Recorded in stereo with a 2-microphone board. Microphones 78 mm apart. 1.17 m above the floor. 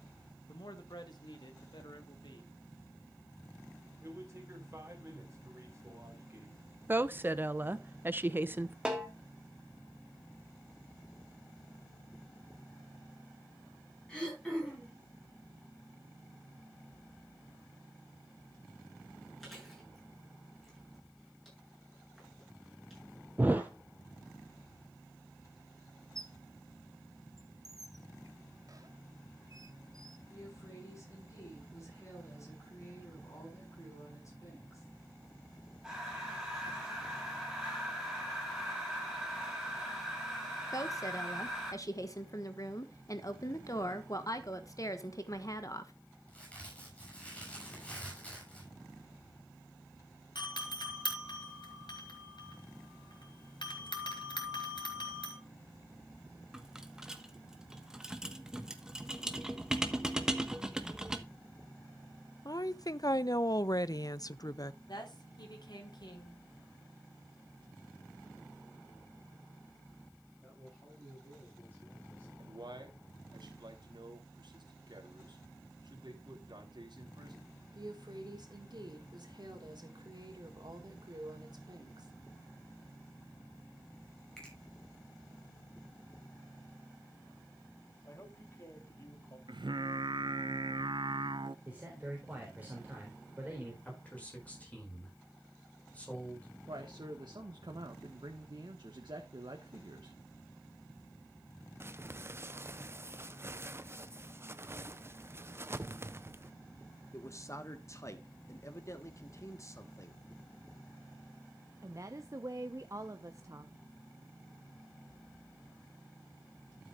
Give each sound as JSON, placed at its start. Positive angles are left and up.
{"t": 0.5, "sound": "a man speaking", "side_deg": 60, "distance_m": 1.7}
{"t": 4.0, "sound": "a man speaking", "side_deg": -30, "distance_m": 3.5}
{"t": 6.9, "sound": "a woman speaking", "side_deg": -25, "distance_m": 0.8}
{"t": 8.8, "sound": "a snare drum", "side_deg": -15, "distance_m": 2.5}
{"t": 14.1, "sound": "throat clearing", "side_deg": 10, "distance_m": 9.5}
{"t": 19.4, "sound": "chewing", "side_deg": 0, "distance_m": 8.5}
{"t": 23.4, "sound": "a thud", "side_deg": -20, "distance_m": 1.8}
{"t": 26.1, "sound": "a squeak", "side_deg": -50, "distance_m": 1.0}
{"t": 30.3, "sound": "a woman speaking", "side_deg": 40, "distance_m": 8.5}
{"t": 35.8, "sound": "breathing", "side_deg": -5, "distance_m": 7.5}
{"t": 40.7, "sound": "a woman speaking", "side_deg": 45, "distance_m": 1.3}
{"t": 46.3, "sound": "a crack", "side_deg": 15, "distance_m": 7.0}
{"t": 50.4, "sound": "a doorbell", "side_deg": 75, "distance_m": 4.0}
{"t": 56.5, "sound": "a rattle", "side_deg": -10, "distance_m": 1.2}
{"t": 62.5, "sound": "a woman speaking", "side_deg": 50, "distance_m": 0.5}
{"t": 64.9, "sound": "a woman speaking", "side_deg": 60, "distance_m": 4.0}
{"t": 70.4, "sound": "a man speaking", "side_deg": 20, "distance_m": 7.5}
{"t": 72.4, "sound": "a man speaking", "side_deg": -70, "distance_m": 3.5}
{"t": 77.7, "sound": "a woman speaking", "side_deg": -65, "distance_m": 3.5}
{"t": 84.4, "sound": "a finger snap", "side_deg": 10, "distance_m": 6.5}
{"t": 88.0, "sound": "a man speaking", "side_deg": 45, "distance_m": 3.0}
{"t": 89.5, "sound": "singing", "side_deg": -75, "distance_m": 0.5}
{"t": 91.7, "sound": "a man speaking", "side_deg": -20, "distance_m": 3.5}
{"t": 93.8, "sound": "a man speaking", "side_deg": 15, "distance_m": 6.0}
{"t": 96.7, "sound": "a man speaking", "side_deg": -70, "distance_m": 1.4}
{"t": 101.8, "sound": "crumpling", "side_deg": -35, "distance_m": 0.6}
{"t": 107.1, "sound": "a man speaking", "side_deg": 40, "distance_m": 1.3}
{"t": 111.8, "sound": "a woman speaking", "side_deg": -45, "distance_m": 0.8}